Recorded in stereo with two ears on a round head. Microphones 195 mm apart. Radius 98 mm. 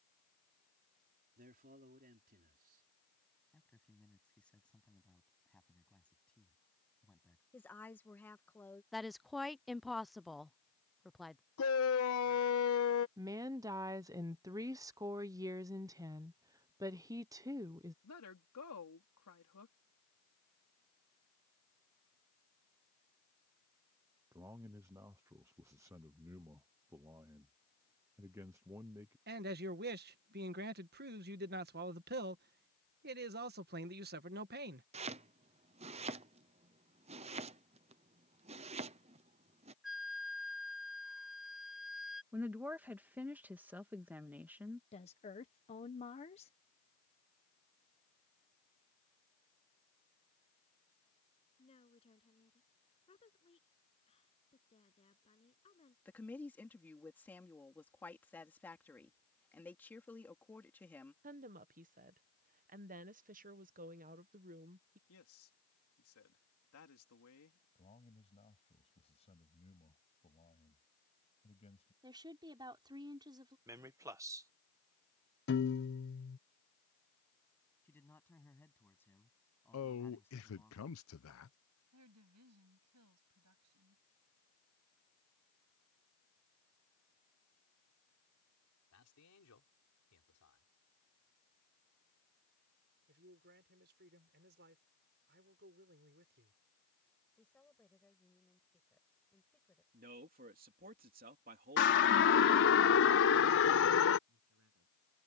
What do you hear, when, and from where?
1.4 s a man speaking: 45° right (ahead or behind)
3.5 s a man speaking: 5° left (ahead or behind)
7.5 s a woman speaking: 10° left (ahead or behind)
8.9 s a woman speaking: centre (ahead or behind)
11.6 s a shout: 75° left (ahead or behind)
13.2 s a woman speaking: 15° right (ahead or behind)
18.0 s a woman speaking: 90° left
24.3 s a man speaking: 15° right (ahead or behind)
29.3 s a man speaking: 50° right (ahead or behind)
34.9 s chopping: 30° right (ahead or behind)
39.8 s a flute: centre (ahead or behind)
42.3 s a woman speaking: 10° right (ahead or behind)
44.9 s a woman speaking: 30° left (ahead or behind)
51.6 s a woman speaking: 30° left (ahead or behind)
56.0 s a woman speaking: 10° left (ahead or behind)
61.2 s a woman speaking: 40° right (ahead or behind)
65.1 s a man speaking: 70° left (ahead or behind)
67.8 s a man speaking: 30° left (ahead or behind)
72.0 s a woman speaking: 20° right (ahead or behind)
73.7 s a man speaking: 15° right (ahead or behind)
75.5 s a piano: 50° left (ahead or behind)
77.8 s a man speaking: 10° left (ahead or behind)
79.7 s a man speaking: 70° left (ahead or behind)
81.9 s a woman speaking: 85° right
88.9 s a man speaking: 85° left
93.1 s a man speaking: 55° right (ahead or behind)
97.4 s a woman speaking: 5° left (ahead or behind)
99.9 s a man speaking: 40° right (ahead or behind)
101.8 s a siren: 55° left (ahead or behind); by 104.2 s 70° left (ahead or behind)
104.3 s a man speaking: 80° right